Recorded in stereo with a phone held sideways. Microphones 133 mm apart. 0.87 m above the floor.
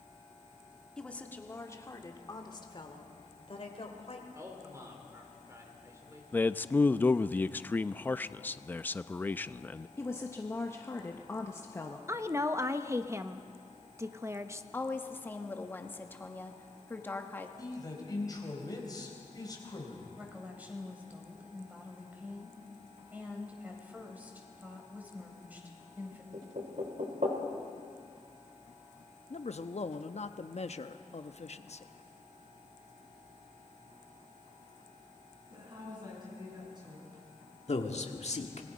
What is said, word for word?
He was such a large-hearted, honest fellow that I felt quite... They had smoothed over the extreme harshness of their separation, and... He was such a large-hearted, honest fellow. I know, I hate him, declared... Always the same little one, said Tonya, her dark-eyed... That intro-wits is cruel. Recollection was dulled in bodily pain, and, at first, thought was merged infinite. Numbers alone are not the measure of efficiency. How is that to be done to? Those who seek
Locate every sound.
1.0 s a woman speaking: 5° left (ahead or behind), 1.6 m; by 4.2 s 50° left (ahead or behind), 3 m
4.3 s a man speaking: 20° right (ahead or behind), 3.5 m
6.3 s a man speaking: 15° left (ahead or behind), 0.5 m
10.0 s a woman speaking: 20° left (ahead or behind), 1.2 m
12.1 s a woman speaking: 20° right (ahead or behind), 0.9 m
14.7 s a woman speaking: 15° left (ahead or behind), 1.6 m
17.6 s a man speaking: 30° left (ahead or behind), 4 m
20.2 s a woman speaking: 10° right (ahead or behind), 4 m
26.3 s knocking: 60° right (ahead or behind), 2.5 m
29.3 s a man speaking: 55° left (ahead or behind), 0.9 m
35.5 s a woman speaking: 35° right (ahead or behind), 8 m
37.7 s a man speaking: 55° left (ahead or behind), 1.6 m